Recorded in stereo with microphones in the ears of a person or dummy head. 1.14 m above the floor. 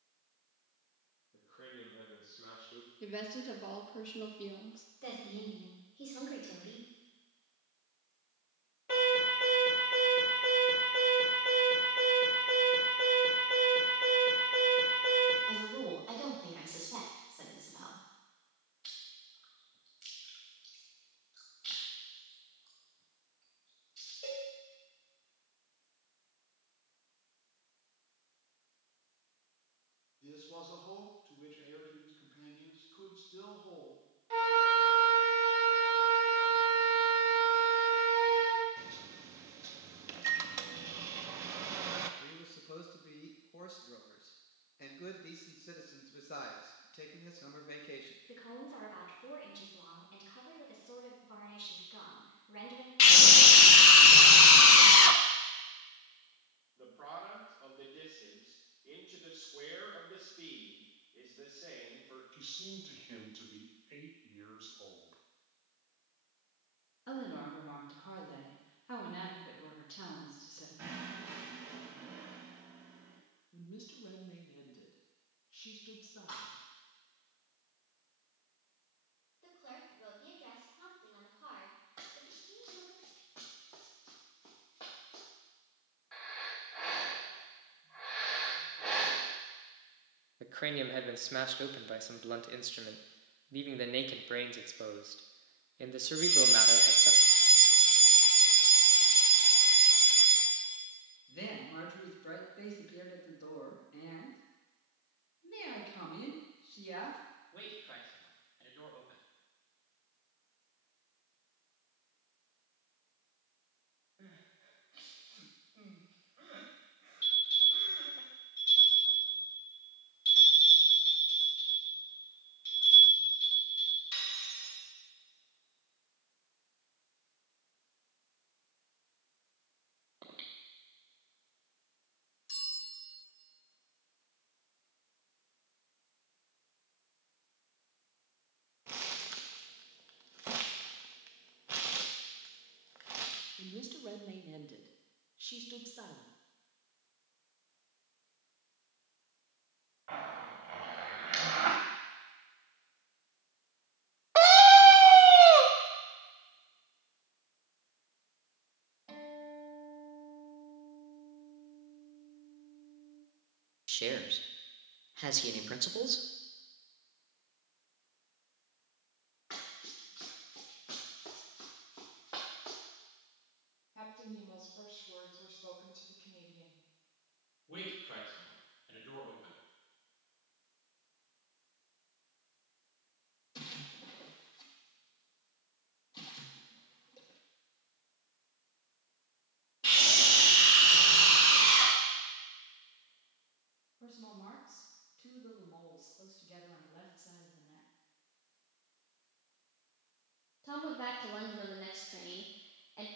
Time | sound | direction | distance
1.3 | a man speaking | 70° left (ahead or behind) | 1.8 m
3.0 | a woman speaking | 40° left (ahead or behind) | 1.5 m
5.0 | a woman speaking | 80° left | 3 m
8.9 | an alarm | 45° left (ahead or behind) | 3.5 m
15.5 | a woman speaking | 10° right (ahead or behind) | 2.5 m
18.8 | chewing | 5° left (ahead or behind) | 1.7 m
24.2 | a cowbell | 30° left (ahead or behind) | 1.8 m
30.2 | a man speaking | 80° left | 2.5 m
34.3 | a flute | 30° right (ahead or behind) | 1.2 m
38.8 | a microwave | 15° right (ahead or behind) | 0.5 m
42.2 | a man speaking | 45° left (ahead or behind) | 0.9 m
48.3 | a woman speaking | 75° left (ahead or behind) | 2.5 m
53.0 | a scream | 80° left | 0.7 m
56.8 | a man speaking | 5° right (ahead or behind) | 2.5 m
62.3 | a man speaking | 35° right (ahead or behind) | 1.4 m
67.1 | a woman speaking | 65° left (ahead or behind) | 2 m
70.8 | knocking | 15° right (ahead or behind) | 1.3 m
73.5 | a woman speaking | 65° left (ahead or behind) | 1.2 m
76.3 | a thud | 70° left (ahead or behind) | 3.5 m
79.4 | a woman speaking | 50° left (ahead or behind) | 3.5 m
82.0 | running footsteps | 20° right (ahead or behind) | 2 m
86.1 | breathing | 5° left (ahead or behind) | 0.8 m
90.4 | a man speaking | 40° right (ahead or behind) | 0.6 m
96.2 | a fire alarm | 60° left (ahead or behind) | 3 m
101.3 | a man speaking | 60° left (ahead or behind) | 1.8 m
107.5 | a man speaking | 10° left (ahead or behind) | 2 m
114.2 | crying | 25° right (ahead or behind) | 1.7 m
117.2 | a bell | 55° left (ahead or behind) | 2 m
124.1 | cutlery clinking | 70° left (ahead or behind) | 3 m
130.2 | breathing | 25° right (ahead or behind) | 1.0 m
132.5 | a bell | 65° left (ahead or behind) | 3.5 m
138.9 | crumpling | 10° right (ahead or behind) | 0.5 m
143.6 | a woman speaking | 10° right (ahead or behind) | 0.9 m
150.1 | a zipper | 40° right (ahead or behind) | 1.4 m
154.3 | a scream | 10° right (ahead or behind) | 0.5 m
159.1 | a guitar | 5° right (ahead or behind) | 1.9 m
163.9 | a man speaking | 65° right (ahead or behind) | 0.7 m
169.5 | running footsteps | 70° left (ahead or behind) | 3.5 m
173.9 | a woman speaking | 80° left | 2 m
177.7 | a man speaking | 85° left | 3 m
183.6 | a splash | 25° left (ahead or behind) | 1.1 m
189.8 | a scream | 20° left (ahead or behind) | 3 m
194.0 | a woman speaking | 35° left (ahead or behind) | 2.5 m
200.6 | a woman speaking | 10° left (ahead or behind) | 0.8 m